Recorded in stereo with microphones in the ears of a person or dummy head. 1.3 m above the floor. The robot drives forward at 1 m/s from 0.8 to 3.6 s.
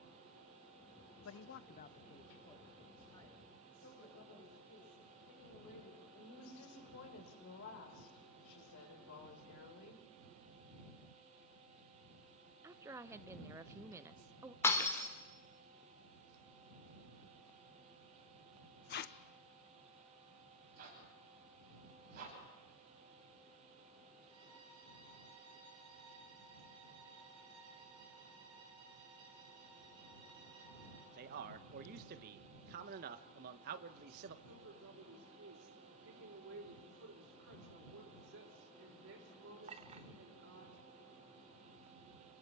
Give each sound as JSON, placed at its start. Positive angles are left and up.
{"t": 1.2, "sound": "a man speaking", "side_deg": 75, "distance_m": 0.6}
{"t": 3.8, "sound": "a woman speaking", "side_deg": 80, "distance_m": 6.0}
{"t": 6.2, "sound": "a woman speaking", "side_deg": 85, "distance_m": 4.5}
{"t": 12.6, "sound": "a woman speaking", "side_deg": -10, "distance_m": 0.7}
{"t": 14.6, "sound": "breaking glass", "side_deg": 15, "distance_m": 1.9}
{"t": 18.9, "sound": "tape being pulled", "side_deg": 55, "distance_m": 0.8}
{"t": 20.8, "sound": "a zipper", "side_deg": -50, "distance_m": 9.0}
{"t": 24.3, "sound": "a violin", "side_deg": -25, "distance_m": 5.5}
{"t": 31.2, "sound": "a man speaking", "side_deg": -50, "distance_m": 1.0}
{"t": 34.5, "sound": "a woman speaking", "side_deg": -80, "distance_m": 5.0}
{"t": 39.7, "sound": "a clink", "side_deg": -35, "distance_m": 1.0}